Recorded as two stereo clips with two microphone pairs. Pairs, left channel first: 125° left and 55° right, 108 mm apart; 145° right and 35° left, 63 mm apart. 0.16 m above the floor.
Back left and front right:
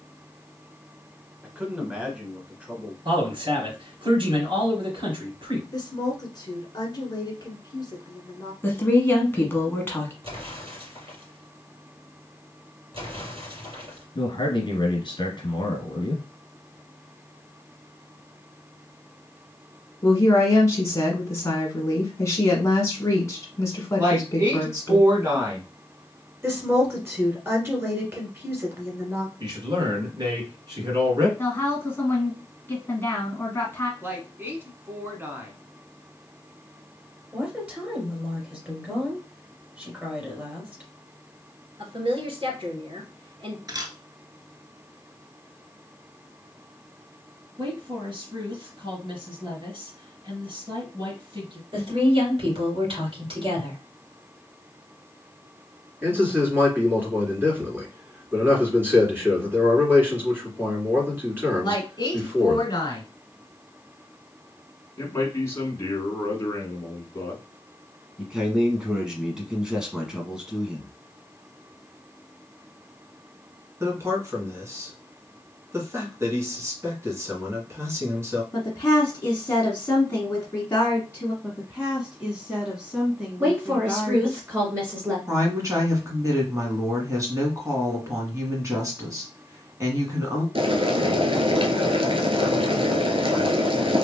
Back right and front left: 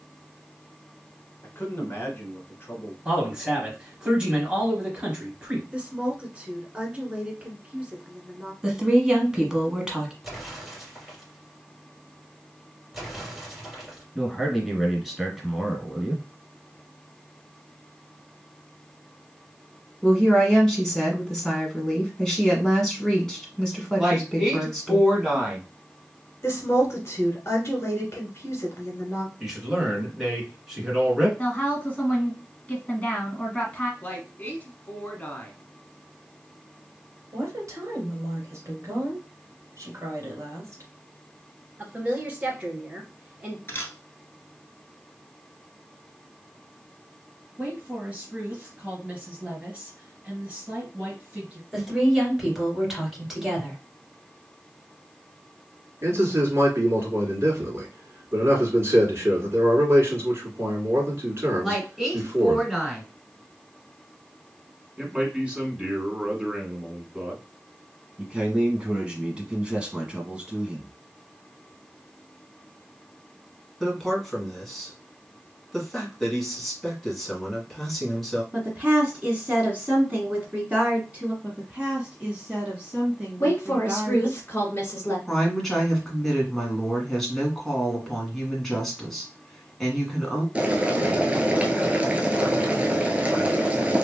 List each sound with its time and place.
1.4 s a man speaking: 125° right, 1.6 m
3.0 s a man speaking: 35° right, 3 m
5.7 s a woman speaking: 95° left, 1.5 m
8.6 s a woman speaking: 90° left, 1.2 m
10.2 s an explosion: 50° right, 2.5 m
14.2 s a man speaking: 115° left, 1.9 m
20.0 s a woman speaking: 140° left, 1.3 m
24.0 s a woman speaking: 40° right, 1.3 m
26.4 s a woman speaking: 115° right, 2 m
29.4 s a man speaking: 40° right, 2.5 m
31.4 s a woman speaking: 170° left, 1.6 m
34.0 s a woman speaking: 100° right, 1.4 m
37.3 s a woman speaking: 20° left, 2.5 m
41.8 s a woman speaking: 30° right, 2.5 m
43.7 s a camera shutter: 100° right, 0.8 m
47.6 s a woman speaking: 25° right, 2.5 m
51.7 s a woman speaking: 50° right, 3 m
56.0 s a man speaking: 10° left, 2.5 m
61.6 s a woman speaking: 120° left, 2 m
65.0 s a man speaking: 85° left, 1.5 m
68.2 s a man speaking: 15° left, 1.2 m
73.8 s a man speaking: 60° right, 1.5 m
78.5 s a woman speaking: 80° left, 1.6 m
81.4 s a woman speaking: 10° left, 1.7 m
83.4 s a woman speaking: 105° right, 1.7 m
85.3 s a woman speaking: 65° right, 1.8 m
90.5 s boiling: 30° right, 0.8 m